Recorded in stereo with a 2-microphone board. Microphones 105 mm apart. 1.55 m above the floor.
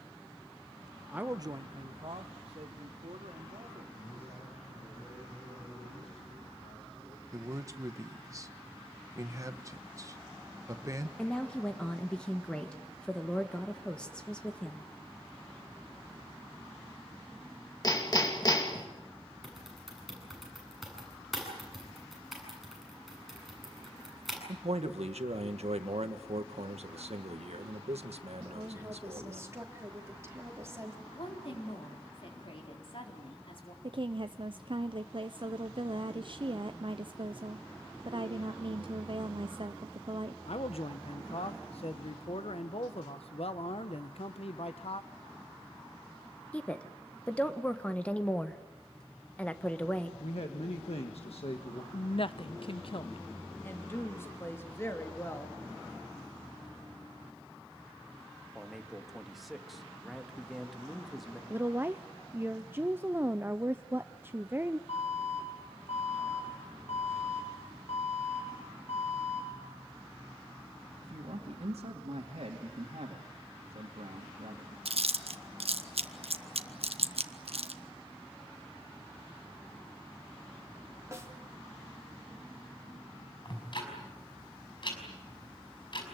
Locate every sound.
1.1 s a man speaking: 10° right (ahead or behind), 0.5 m; by 3.8 s 80° right, 3 m
3.9 s a man speaking: 70° left (ahead or behind), 9.5 m
7.3 s a man speaking: 30° right (ahead or behind), 1.3 m
11.2 s a woman speaking: 10° left (ahead or behind), 1.3 m
17.8 s hammering: 40° left (ahead or behind), 2 m
19.4 s typing on a keyboard: centre (ahead or behind), 8.5 m
24.5 s a man speaking: 85° right, 1.6 m
28.4 s a woman speaking: 25° right (ahead or behind), 4 m
31.1 s a woman speaking: 60° left (ahead or behind), 4 m
33.8 s a woman speaking: 50° right (ahead or behind), 0.6 m
40.5 s a man speaking: 70° left (ahead or behind), 1.1 m
46.5 s a woman speaking: 10° left (ahead or behind), 1.3 m
50.2 s a man speaking: 70° left (ahead or behind), 1.4 m
51.9 s a woman speaking: 55° left (ahead or behind), 0.6 m
53.6 s a woman speaking: 20° left (ahead or behind), 2.5 m
58.5 s a man speaking: centre (ahead or behind), 2 m
61.5 s a woman speaking: 20° right (ahead or behind), 0.5 m
64.9 s an alarm: 85° left, 9 m
71.0 s a man speaking: 75° right (ahead or behind), 2.5 m
74.8 s chewing: 70° right (ahead or behind), 1.2 m
81.1 s a snare drum: 30° right (ahead or behind), 2 m
83.5 s ticking: 50° left (ahead or behind), 5.5 m